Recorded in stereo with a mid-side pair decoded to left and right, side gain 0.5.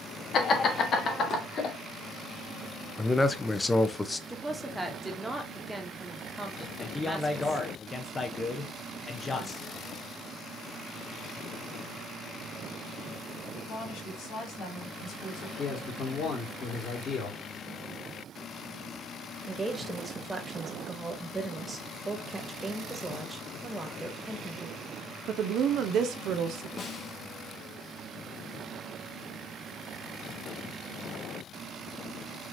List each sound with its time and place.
0.3 s laughter: 55° left, 1.2 m
3.0 s a man speaking: 20° left, 0.7 m
4.3 s a woman speaking: 10° right, 1.3 m
6.8 s a man speaking: 30° left, 0.7 m
13.7 s a woman speaking: 65° left, 2.5 m
15.6 s a man speaking: 45° left, 1.9 m
19.5 s a woman speaking: 20° right, 1.5 m
25.3 s a woman speaking: 65° right, 0.8 m
26.8 s a snare drum: 40° left, 1.1 m